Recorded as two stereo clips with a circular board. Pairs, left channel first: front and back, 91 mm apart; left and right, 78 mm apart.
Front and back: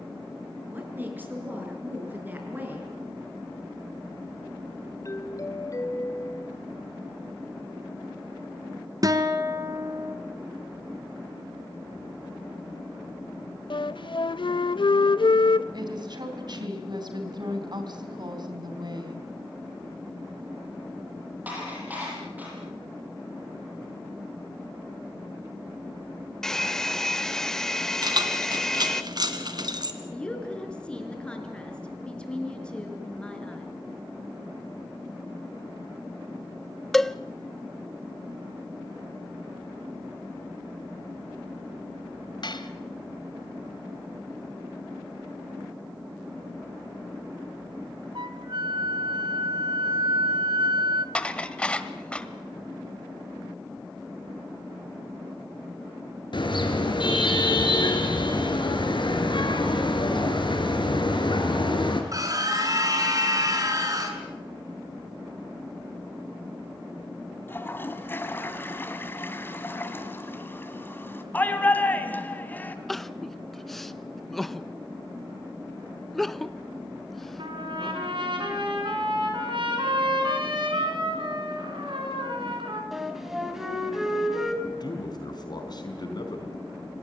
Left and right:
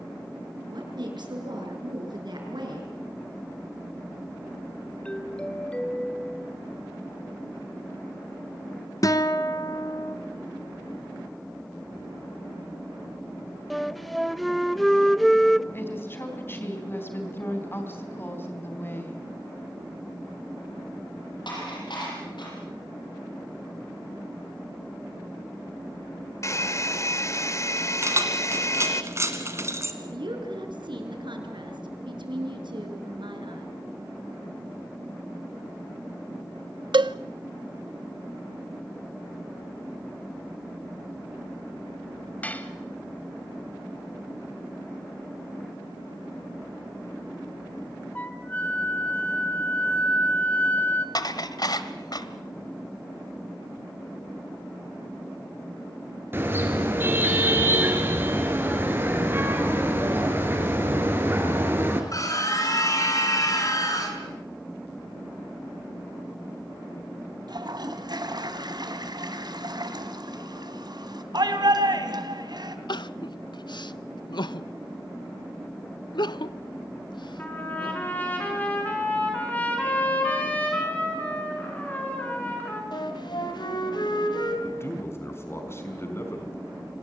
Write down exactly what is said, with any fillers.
What makes the water move in that way? It is Chokichi who has been throwing obstacles in the way. You could have seen the contrast between you two in my eyes. Are you ready? No. No. The doom of their flock seemed inevitable.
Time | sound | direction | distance
0.7 | a woman speaking | 110° right | 6.5 m
5.0 | a doorbell | 20° left | 1.8 m
9.0 | a guitar | 135° left | 1.5 m
13.7 | a flute | straight ahead | 0.5 m
15.7 | a woman speaking | 150° left | 4 m
21.5 | dishes clattering | 110° left | 9 m
26.4 | a hair dryer | 80° left | 1.1 m
28.0 | keys jangling | 145° right | 2.5 m
30.0 | a woman speaking | 80° right | 4.5 m
36.9 | a cowbell | 85° right | 0.6 m
42.4 | dishes clattering | 20° left | 1.6 m
48.1 | a flute | 160° left | 1.7 m
51.1 | dishes clattering | 75° left | 1.4 m
56.3 | a car horn | 30° right | 3.5 m
62.1 | a scream | 135° left | 6 m
67.5 | a toilet flushing | 65° right | 2.0 m
71.3 | a shout | 70° right | 3 m
72.9 | crying | 90° left | 0.6 m
77.4 | a trumpet | 160° left | 5.5 m
82.9 | a flute | 95° left | 3 m
84.6 | a man speaking | 35° left | 4.5 m